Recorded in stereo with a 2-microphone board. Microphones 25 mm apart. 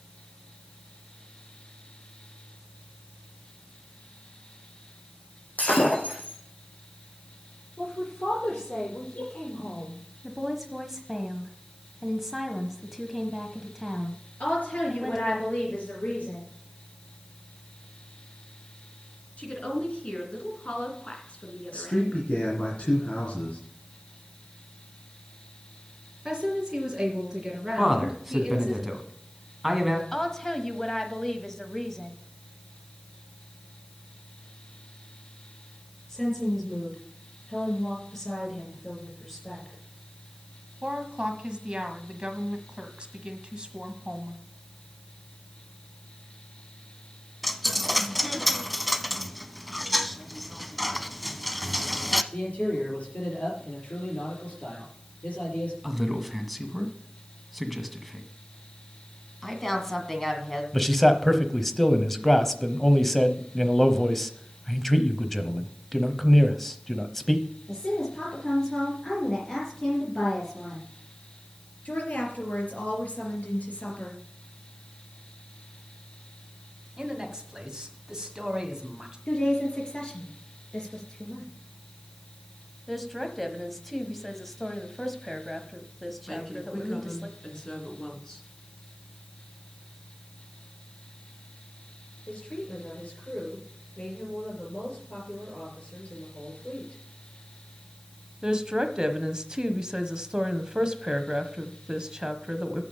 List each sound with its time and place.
5.6 s breaking glass: 80° left, 4 m
7.8 s a woman speaking: 80° left, 6.5 m
10.2 s a woman speaking: centre (ahead or behind), 1.1 m
14.4 s a woman speaking: 70° left (ahead or behind), 5 m
19.4 s a woman speaking: 50° left (ahead or behind), 3 m
21.7 s a man speaking: 55° left (ahead or behind), 3 m
26.2 s a woman speaking: 15° right (ahead or behind), 3 m
27.8 s a man speaking: 5° right (ahead or behind), 1.9 m
30.1 s a woman speaking: 20° left (ahead or behind), 1.0 m
36.1 s a woman speaking: 15° left (ahead or behind), 6 m
40.8 s a woman speaking: 40° right (ahead or behind), 1.5 m
47.4 s a dropped coin: 5° left (ahead or behind), 0.6 m
52.3 s a man speaking: 65° left (ahead or behind), 5.5 m
55.8 s a man speaking: centre (ahead or behind), 1.5 m
59.4 s a woman speaking: 15° left (ahead or behind), 2.0 m
60.7 s a man speaking: 10° left (ahead or behind), 1.0 m
67.7 s a woman speaking: 30° left (ahead or behind), 4 m
71.8 s a woman speaking: 75° left (ahead or behind), 3.5 m
77.0 s a man speaking: 25° right (ahead or behind), 1.6 m
79.3 s a woman speaking: 45° left (ahead or behind), 3.5 m
82.9 s a woman speaking: 10° left (ahead or behind), 1.3 m
86.3 s a woman speaking: 30° left (ahead or behind), 3 m
92.3 s a woman speaking: 60° left (ahead or behind), 5.5 m
98.4 s a woman speaking: 30° right (ahead or behind), 1.0 m